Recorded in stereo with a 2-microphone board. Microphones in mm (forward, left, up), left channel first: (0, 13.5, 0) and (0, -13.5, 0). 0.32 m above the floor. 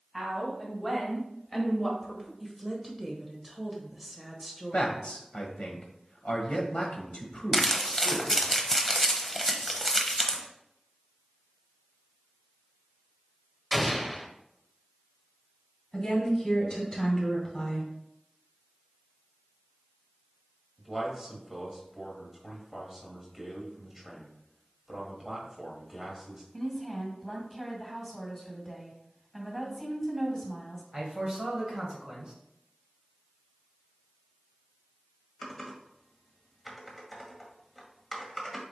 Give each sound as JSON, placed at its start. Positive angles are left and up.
{"t": 0.1, "sound": "a woman speaking", "side_deg": 0, "distance_m": 2.0}
{"t": 2.4, "sound": "a woman speaking", "side_deg": -10, "distance_m": 1.3}
{"t": 4.7, "sound": "a man speaking", "side_deg": 45, "distance_m": 1.3}
{"t": 7.5, "sound": "crumpling", "side_deg": 20, "distance_m": 0.9}
{"t": 13.7, "sound": "an explosion", "side_deg": 5, "distance_m": 0.8}
{"t": 15.9, "sound": "a woman speaking", "side_deg": 25, "distance_m": 3.0}
{"t": 20.8, "sound": "a man speaking", "side_deg": -20, "distance_m": 1.9}
{"t": 26.5, "sound": "a woman speaking", "side_deg": 5, "distance_m": 2.0}
{"t": 30.9, "sound": "a man speaking", "side_deg": -35, "distance_m": 2.0}
{"t": 35.4, "sound": "typing on a keyboard", "side_deg": 10, "distance_m": 1.6}